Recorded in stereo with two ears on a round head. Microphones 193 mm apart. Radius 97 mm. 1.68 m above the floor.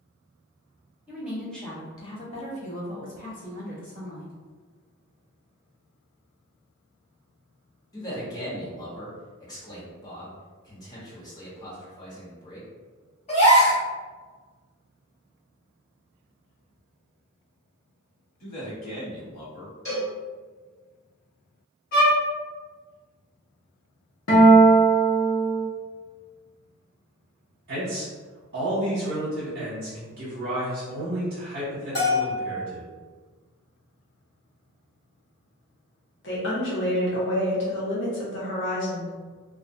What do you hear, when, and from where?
1.1 s a woman speaking: 5° right (ahead or behind), 0.7 m; by 4.3 s 40° left (ahead or behind), 1.3 m
7.9 s a man speaking: 20° left (ahead or behind), 1.1 m
13.3 s a gasp: 30° left (ahead or behind), 1.2 m
18.4 s a man speaking: 90° left, 1.2 m
19.9 s a cowbell: 15° left (ahead or behind), 1.8 m
21.9 s a violin: 45° left (ahead or behind), 0.8 m
24.3 s a guitar: 75° left (ahead or behind), 0.9 m
27.7 s a man speaking: 55° right (ahead or behind), 0.9 m
31.9 s a bell: 15° left (ahead or behind), 1.3 m
36.2 s a woman speaking: 55° left (ahead or behind), 0.8 m